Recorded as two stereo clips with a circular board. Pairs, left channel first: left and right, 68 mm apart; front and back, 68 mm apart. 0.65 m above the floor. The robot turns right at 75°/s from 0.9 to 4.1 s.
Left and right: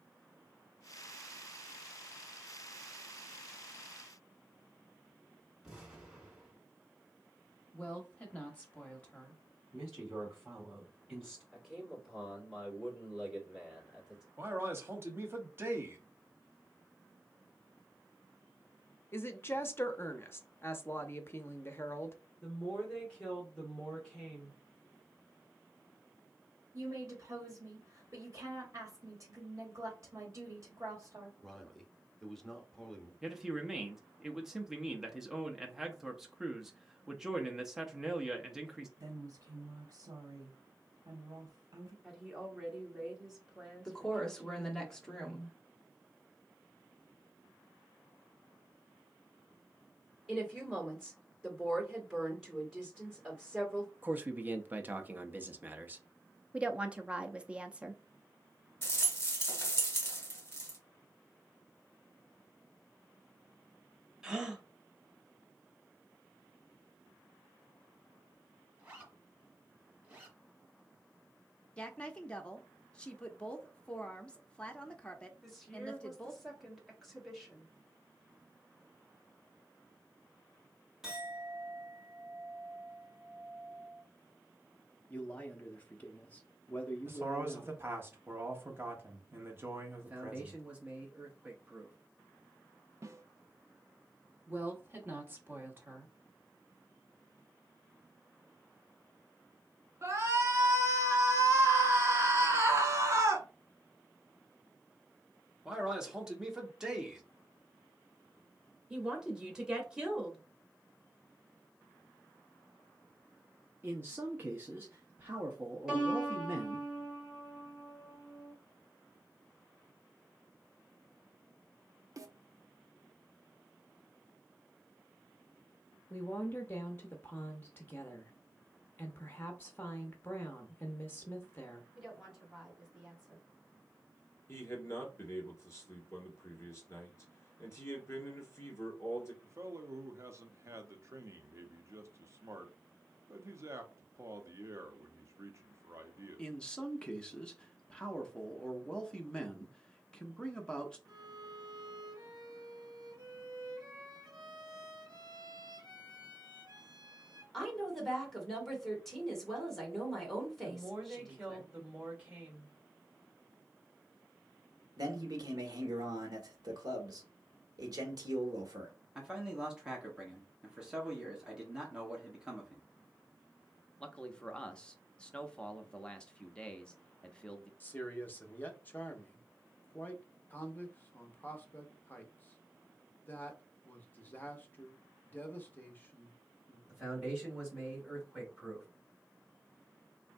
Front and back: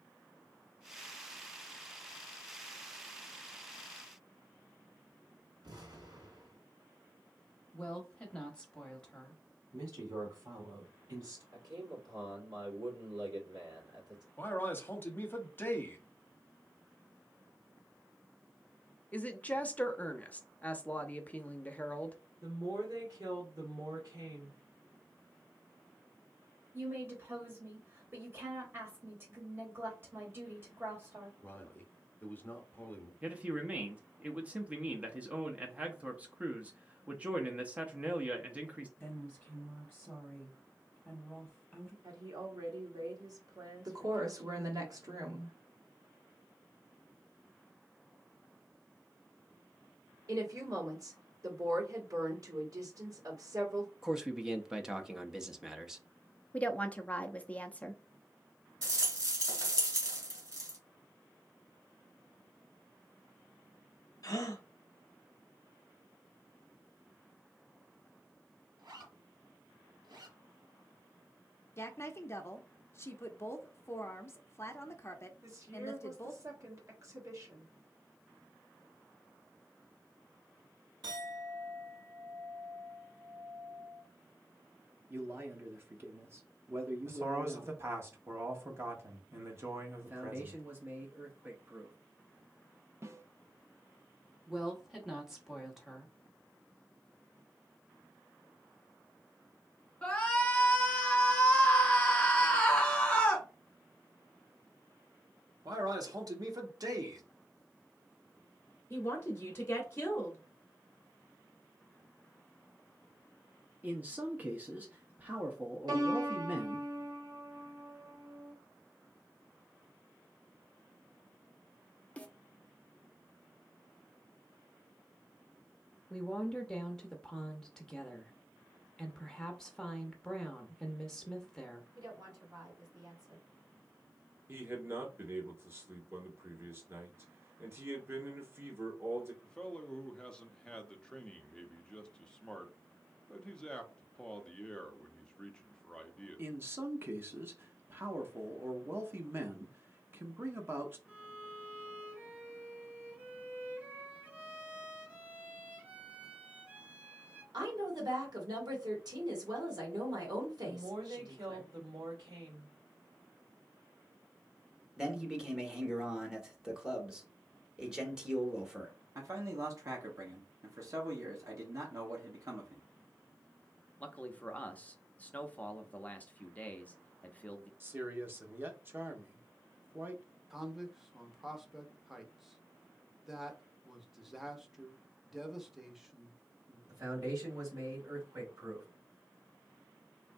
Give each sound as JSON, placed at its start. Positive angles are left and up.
{"t": 5.6, "sound": "an explosion", "azimuth_deg": -170, "distance_m": 2.5}
{"t": 7.7, "sound": "a woman speaking", "azimuth_deg": 60, "distance_m": 1.1}
{"t": 9.7, "sound": "a woman speaking", "azimuth_deg": -165, "distance_m": 1.7}
{"t": 11.5, "sound": "a man speaking", "azimuth_deg": -170, "distance_m": 2.5}
{"t": 14.4, "sound": "a man speaking", "azimuth_deg": -50, "distance_m": 1.0}
{"t": 19.1, "sound": "a woman speaking", "azimuth_deg": 55, "distance_m": 0.6}
{"t": 22.4, "sound": "a woman speaking", "azimuth_deg": 170, "distance_m": 1.6}
{"t": 26.7, "sound": "a woman speaking", "azimuth_deg": -130, "distance_m": 1.7}
{"t": 31.4, "sound": "a man speaking", "azimuth_deg": 10, "distance_m": 0.9}
{"t": 33.2, "sound": "a man speaking", "azimuth_deg": -160, "distance_m": 0.6}
{"t": 39.0, "sound": "a woman speaking", "azimuth_deg": -80, "distance_m": 1.2}
{"t": 42.0, "sound": "a woman speaking", "azimuth_deg": -170, "distance_m": 1.3}
{"t": 43.9, "sound": "a woman speaking", "azimuth_deg": 170, "distance_m": 1.2}
{"t": 50.3, "sound": "a woman speaking", "azimuth_deg": -175, "distance_m": 2.5}
{"t": 54.0, "sound": "a man speaking", "azimuth_deg": -110, "distance_m": 0.5}
{"t": 56.5, "sound": "a woman speaking", "azimuth_deg": -45, "distance_m": 0.5}
{"t": 58.8, "sound": "a rattle", "azimuth_deg": 145, "distance_m": 1.4}
{"t": 64.2, "sound": "a gasp", "azimuth_deg": -10, "distance_m": 0.8}
{"t": 68.8, "sound": "a zipper", "azimuth_deg": -160, "distance_m": 2.5}
{"t": 71.8, "sound": "a woman speaking", "azimuth_deg": 20, "distance_m": 0.6}
{"t": 75.4, "sound": "a woman speaking", "azimuth_deg": 180, "distance_m": 1.5}
{"t": 81.0, "sound": "a clink", "azimuth_deg": -175, "distance_m": 2.0}
{"t": 85.1, "sound": "a man speaking", "azimuth_deg": 150, "distance_m": 0.6}
{"t": 87.0, "sound": "a man speaking", "azimuth_deg": -140, "distance_m": 1.2}
{"t": 90.0, "sound": "a man speaking", "azimuth_deg": -145, "distance_m": 0.8}
{"t": 93.0, "sound": "a snare drum", "azimuth_deg": -135, "distance_m": 0.5}
{"t": 94.5, "sound": "a woman speaking", "azimuth_deg": -100, "distance_m": 1.2}
{"t": 100.0, "sound": "a shout", "azimuth_deg": -70, "distance_m": 1.4}
{"t": 105.7, "sound": "a man speaking", "azimuth_deg": -170, "distance_m": 1.1}
{"t": 108.9, "sound": "a woman speaking", "azimuth_deg": -15, "distance_m": 0.9}
{"t": 113.8, "sound": "a man speaking", "azimuth_deg": -130, "distance_m": 0.8}
{"t": 115.9, "sound": "a piano", "azimuth_deg": -175, "distance_m": 1.6}
{"t": 122.2, "sound": "a snare drum", "azimuth_deg": -65, "distance_m": 0.5}
{"t": 126.1, "sound": "a woman speaking", "azimuth_deg": 80, "distance_m": 0.7}
{"t": 131.9, "sound": "a woman speaking", "azimuth_deg": -170, "distance_m": 2.5}
{"t": 134.5, "sound": "a man speaking", "azimuth_deg": 135, "distance_m": 1.7}
{"t": 139.4, "sound": "a man speaking", "azimuth_deg": -75, "distance_m": 0.7}
{"t": 146.4, "sound": "a man speaking", "azimuth_deg": 160, "distance_m": 0.8}
{"t": 151.1, "sound": "a violin", "azimuth_deg": -115, "distance_m": 1.2}
{"t": 157.5, "sound": "a woman speaking", "azimuth_deg": 175, "distance_m": 1.8}
{"t": 160.6, "sound": "a woman speaking", "azimuth_deg": -165, "distance_m": 2.0}
{"t": 165.0, "sound": "a man speaking", "azimuth_deg": -100, "distance_m": 1.3}
{"t": 169.2, "sound": "a man speaking", "azimuth_deg": -165, "distance_m": 1.0}
{"t": 174.0, "sound": "a man speaking", "azimuth_deg": 30, "distance_m": 0.6}
{"t": 177.8, "sound": "a man speaking", "azimuth_deg": 140, "distance_m": 0.7}
{"t": 180.5, "sound": "a man speaking", "azimuth_deg": 100, "distance_m": 0.7}
{"t": 186.9, "sound": "a man speaking", "azimuth_deg": -160, "distance_m": 2.5}